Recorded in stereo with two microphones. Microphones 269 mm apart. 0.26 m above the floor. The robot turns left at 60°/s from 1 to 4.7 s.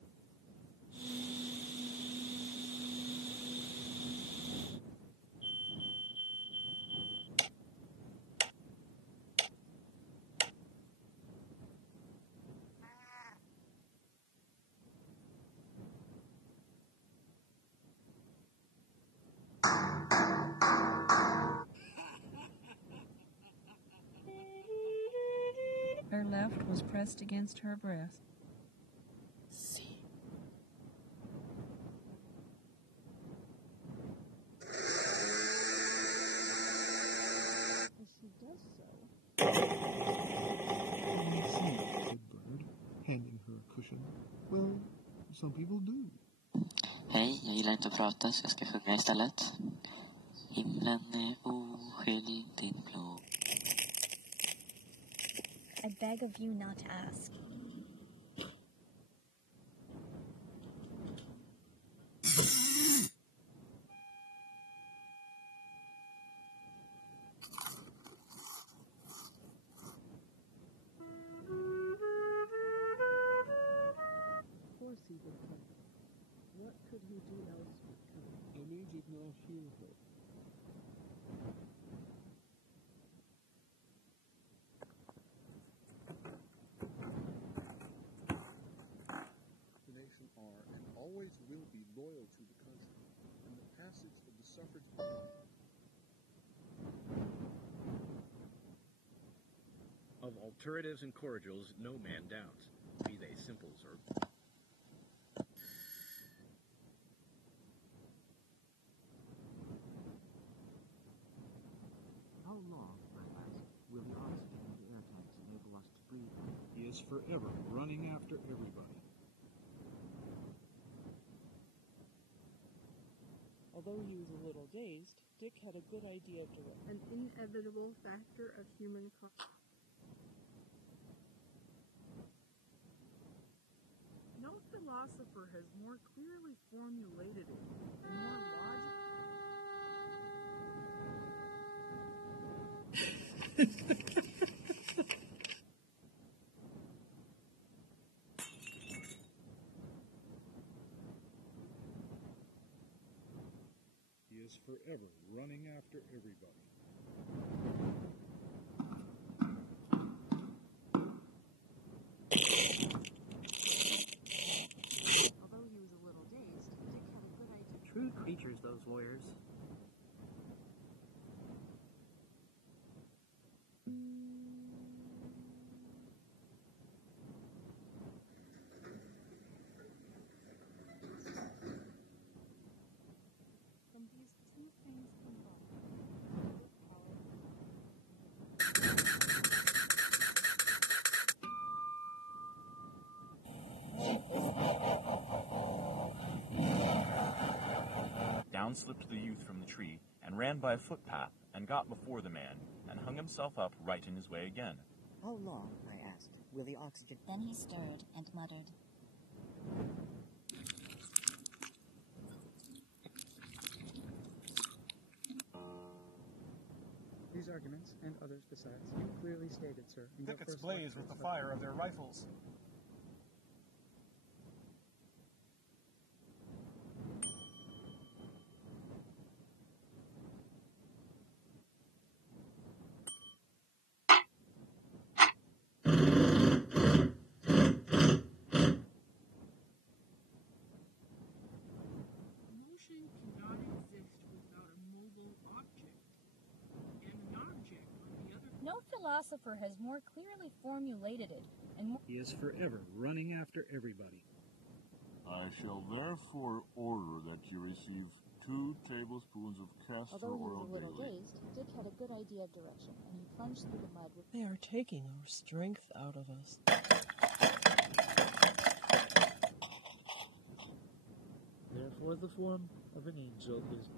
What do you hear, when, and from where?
5.4 s a fire alarm: 40° left (ahead or behind)
7.4 s ticking: 20° right (ahead or behind)
12.8 s a cat meowing: 10° left (ahead or behind)
19.6 s hammering: 15° left (ahead or behind)
21.8 s laughter: 70° left (ahead or behind)
24.3 s a flute: 25° left (ahead or behind)
26.1 s a woman speaking: 40° left (ahead or behind)
29.5 s whispering: 15° right (ahead or behind)
34.6 s a blender: 40° right (ahead or behind)
38.0 s a woman speaking: 30° right (ahead or behind)
39.4 s a drill: 5° right (ahead or behind)
41.1 s a man speaking: 70° left (ahead or behind)
46.5 s singing: 15° right (ahead or behind)
53.2 s a crack: 30° right (ahead or behind)
55.8 s a woman speaking: 30° right (ahead or behind)
57.3 s a drawer: 20° left (ahead or behind)
62.2 s a zipper: 40° left (ahead or behind)
63.9 s a flute: 65° right (ahead or behind)
67.4 s chewing: 15° right (ahead or behind)
71.0 s a flute: 60° left (ahead or behind)
74.5 s a woman speaking: 40° left (ahead or behind)
78.5 s a woman speaking: 25° right (ahead or behind)
84.8 s a squeak: 10° right (ahead or behind)
89.9 s a man speaking: 10° left (ahead or behind)
95.0 s a piano: 15° left (ahead or behind)
100.2 s a man speaking: 5° left (ahead or behind)
103.0 s tapping: 15° right (ahead or behind)
105.6 s a doorbell: centre (ahead or behind)
112.4 s a man speaking: 85° right
116.8 s a man speaking: 80° right
123.7 s a woman speaking: 20° left (ahead or behind)
126.9 s a woman speaking: 50° left (ahead or behind)
129.4 s a clap: 55° left (ahead or behind)
134.4 s a woman speaking: 55° left (ahead or behind)
138.0 s a trumpet: 35° left (ahead or behind)
142.9 s a giggle: 65° right (ahead or behind)
148.4 s dishes clattering: centre (ahead or behind)
154.3 s a man speaking: 40° left (ahead or behind)
158.8 s footsteps: 90° right; by 163.1 s 85° right
162.3 s crushing: 25° right (ahead or behind)
165.4 s a woman speaking: 85° left
167.8 s a man speaking: 75° left (ahead or behind)
173.9 s a guitar: 75° right (ahead or behind)
178.3 s a sliding door: 40° right (ahead or behind)
183.9 s a woman speaking: 25° left (ahead or behind)
188.6 s a camera shutter: 60° left (ahead or behind)
191.4 s a guitar: 60° right (ahead or behind)
193.4 s laughter: 25° left (ahead or behind)
198.5 s a man speaking: 5° left (ahead or behind)
205.2 s a man speaking: 10° left (ahead or behind)
207.3 s a woman speaking: 20° right (ahead or behind)
210.5 s crushing: 65° right (ahead or behind)
215.5 s a piano: 10° right (ahead or behind)
217.3 s a man speaking: 40° left (ahead or behind)
220.3 s a man speaking: 10° right (ahead or behind)
227.2 s a bell: 10° left (ahead or behind)
234.1 s ticking: 50° right (ahead or behind)
235.8 s a drill: centre (ahead or behind)
242.5 s a woman speaking: 40° left (ahead or behind)
248.6 s a woman speaking: 20° right (ahead or behind)
252.1 s a man speaking: 65° right (ahead or behind)
255.2 s a man speaking: 20° left (ahead or behind)
260.1 s a woman speaking: 15° right (ahead or behind)
264.3 s a woman speaking: 25° right (ahead or behind)
266.7 s dripping: 45° right (ahead or behind)
269.6 s dishes clattering: 20° left (ahead or behind)
271.7 s a man speaking: 45° left (ahead or behind)